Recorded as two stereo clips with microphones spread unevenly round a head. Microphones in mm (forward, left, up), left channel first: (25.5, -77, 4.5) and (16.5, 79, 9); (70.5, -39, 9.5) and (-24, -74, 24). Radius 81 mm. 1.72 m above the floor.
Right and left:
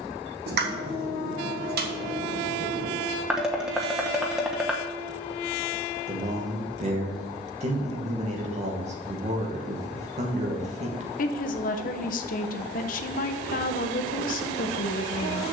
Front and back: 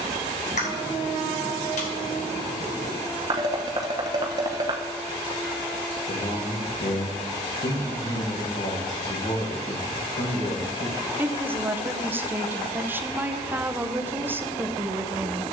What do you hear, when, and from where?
0.5 s a pop: 70° left, 1.5 m
3.3 s dishes clattering: 175° left, 0.9 m
6.1 s a man speaking: 45° left, 2.5 m
11.2 s a woman speaking: 100° right, 0.9 m